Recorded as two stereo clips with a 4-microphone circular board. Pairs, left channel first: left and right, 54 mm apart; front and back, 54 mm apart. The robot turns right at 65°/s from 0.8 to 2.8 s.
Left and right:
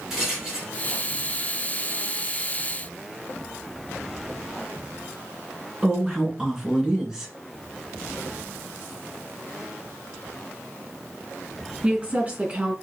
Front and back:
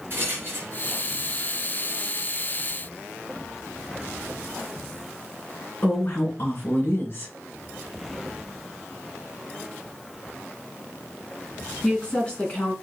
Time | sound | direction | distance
0.1 | a rattle | 170° right | 2 m
5.8 | a woman speaking | 15° right | 1.6 m
11.8 | a woman speaking | 50° right | 1.8 m